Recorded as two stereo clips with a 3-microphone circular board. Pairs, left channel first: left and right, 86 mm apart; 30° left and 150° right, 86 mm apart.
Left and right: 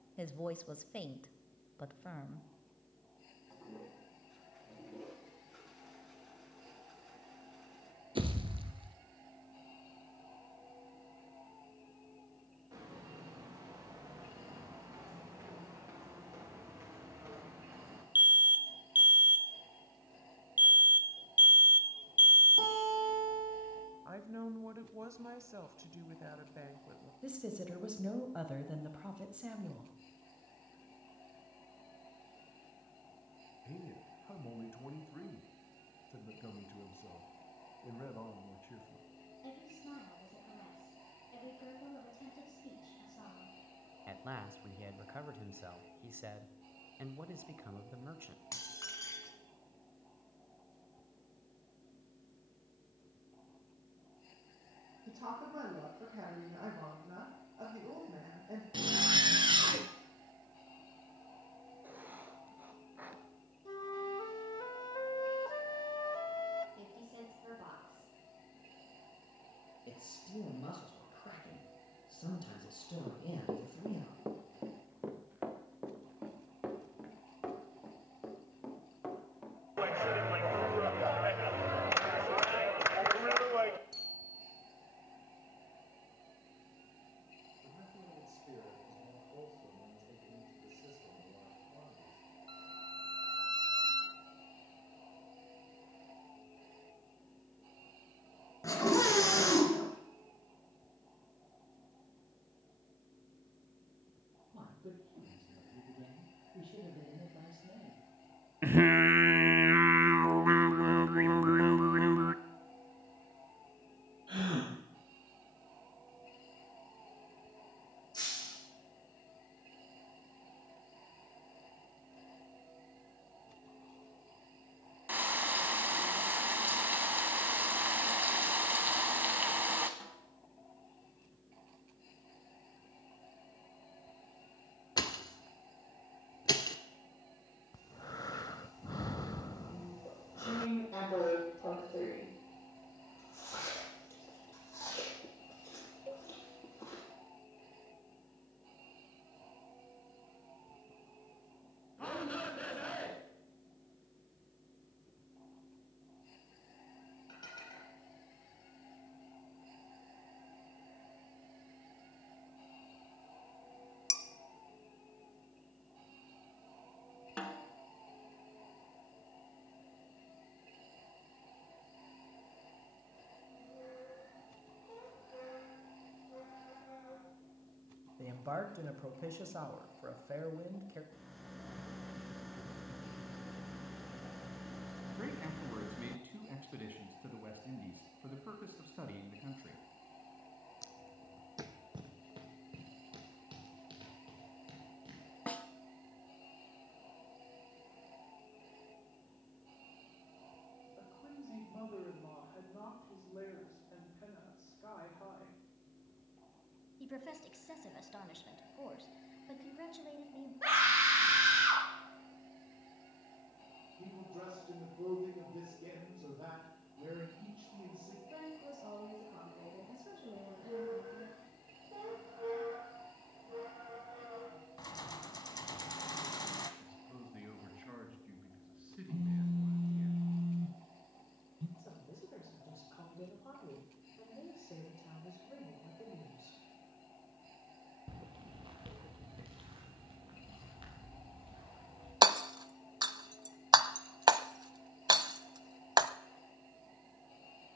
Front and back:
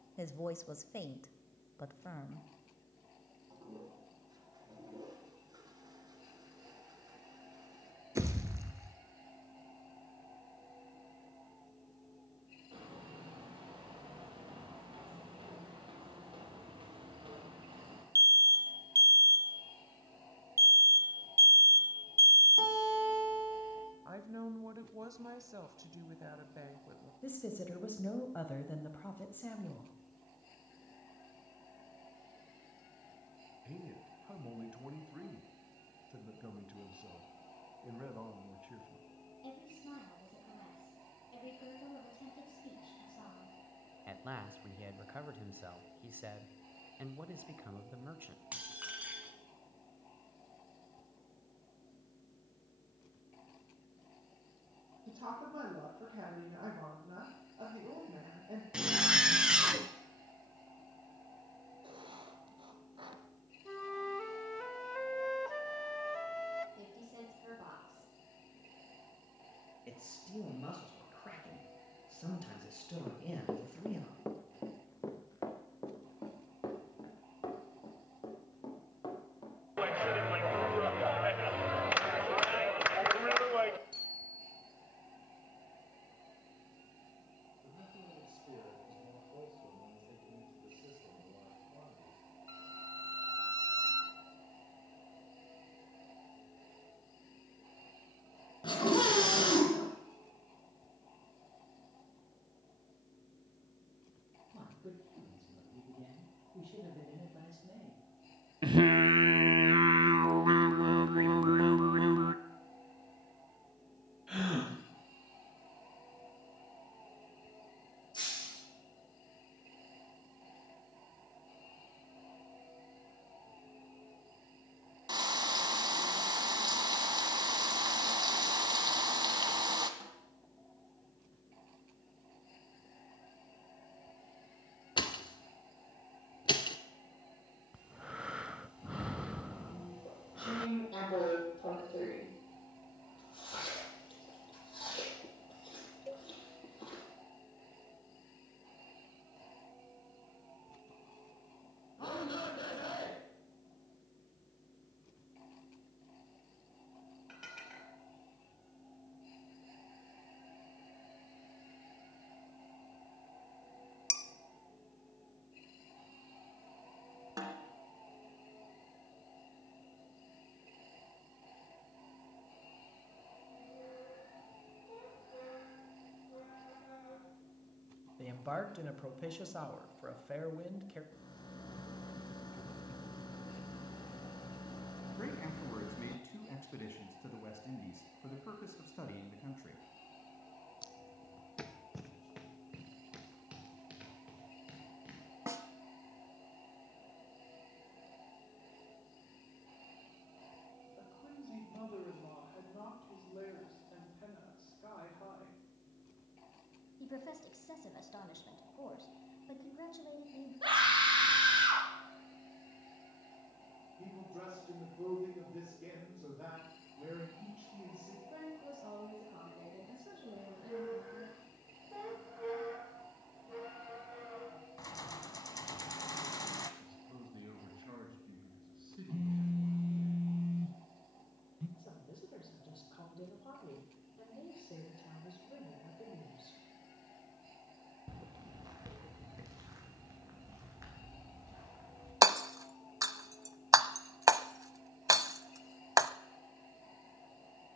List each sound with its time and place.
0.2 s a woman speaking: 35° left, 1.0 m
3.5 s a toilet flushing: straight behind, 2.5 m
8.2 s a pop: 95° right, 1.3 m
12.7 s footsteps: 135° right, 6.5 m; by 18.1 s 150° right, 3.5 m
18.1 s an alarm: 145° right, 0.8 m
22.6 s a guitar: 70° right, 8.5 m
24.1 s a woman speaking: 130° right, 1.3 m
27.2 s a woman speaking: 20° right, 1.8 m
33.6 s a man speaking: 140° left, 1.9 m
39.4 s a woman speaking: 50° left, 7 m
44.1 s a man speaking: 115° right, 1.0 m
48.5 s dishes clattering: 140° left, 1.4 m
55.1 s a woman speaking: 130° right, 6.5 m
58.7 s a zipper: 70° right, 1.2 m
61.8 s writing: 160° right, 1.5 m
63.6 s a flute: 115° left, 0.8 m
66.8 s a woman speaking: 110° right, 6 m
69.9 s a man speaking: 105° left, 5 m
73.1 s running footsteps: 60° right, 1.7 m; by 79.6 s 5° left, 5 m
79.8 s a clap: 100° right, 0.7 m
83.9 s a bicycle bell: 130° right, 8.5 m
87.6 s a man speaking: 135° right, 6 m
92.5 s a violin: 105° right, 1.0 m
98.6 s a scream: 40° left, 4 m
104.5 s a man speaking: 95° right, 8 m
108.6 s singing: 150° right, 0.6 m
114.3 s a gasp: 65° right, 5 m
118.1 s breaking glass: 55° left, 6 m
125.1 s frying: 155° right, 1.3 m
130.0 s a snare drum: 175° left, 3 m
135.0 s a pop: 50° left, 1.1 m
137.7 s breathing: 135° left, 0.6 m
139.7 s chewing: 30° left, 7.5 m
146.1 s a cowbell: 60° right, 0.8 m
152.0 s a shout: 15° left, 3 m
157.3 s dishes clattering: 125° left, 4.5 m
164.1 s dishes clattering: 70° left, 0.9 m
167.4 s a snare drum: 170° left, 2.5 m
173.5 s a squeak: 30° left, 4.5 m
178.2 s a man speaking: 70° right, 1.8 m
181.1 s a rattle: straight ahead, 0.8 m
185.2 s a man speaking: 25° right, 1.9 m
190.8 s footsteps: 50° left, 0.5 m; by 195.3 s 75° right, 5 m
195.5 s a snare drum: 165° left, 1.1 m
201.0 s a woman speaking: 35° left, 8.5 m
207.0 s a woman speaking: straight ahead, 2 m
210.6 s a scream: 140° right, 5 m
214.0 s a man speaking: 70° right, 8 m
218.3 s a woman speaking: 130° right, 6.5 m
220.3 s a squeak: 70° right, 7 m
224.8 s keys jangling: 65° left, 1.2 m
226.8 s a man speaking: 165° right, 4 m
229.1 s a phone buzzing: 75° right, 2.0 m
231.8 s a woman speaking: 40° left, 8 m
238.1 s footsteps: 120° right, 1.4 m; by 242.1 s 95° right, 7 m
242.2 s hammering: 110° right, 0.6 m